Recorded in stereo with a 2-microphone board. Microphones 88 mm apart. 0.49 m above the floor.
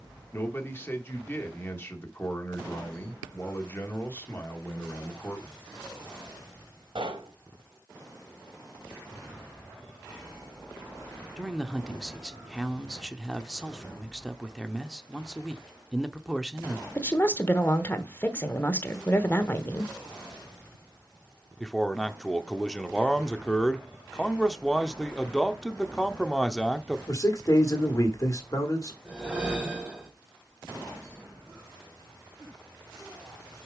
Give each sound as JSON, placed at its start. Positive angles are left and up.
{"t": 0.3, "sound": "a man speaking", "side_deg": 25, "distance_m": 1.4}
{"t": 7.0, "sound": "knocking", "side_deg": -75, "distance_m": 1.8}
{"t": 11.4, "sound": "a man speaking", "side_deg": -5, "distance_m": 0.8}
{"t": 16.9, "sound": "a woman speaking", "side_deg": 25, "distance_m": 1.0}
{"t": 21.6, "sound": "a man speaking", "side_deg": 5, "distance_m": 0.7}
{"t": 27.1, "sound": "a man speaking", "side_deg": 40, "distance_m": 1.6}
{"t": 29.1, "sound": "a whoosh", "side_deg": -10, "distance_m": 2.0}